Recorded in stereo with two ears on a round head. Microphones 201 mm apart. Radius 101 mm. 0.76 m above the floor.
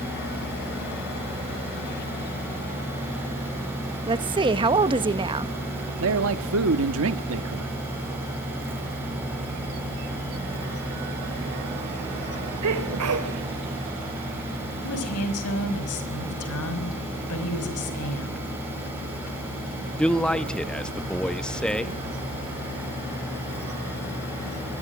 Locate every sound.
4.1 s a woman speaking: 20° right (ahead or behind), 1.1 m
6.0 s a man speaking: 65° right (ahead or behind), 1.2 m
12.6 s a sneeze: 80° right, 3 m
14.8 s a woman speaking: 75° left (ahead or behind), 5.5 m
20.0 s a man speaking: 5° left (ahead or behind), 0.8 m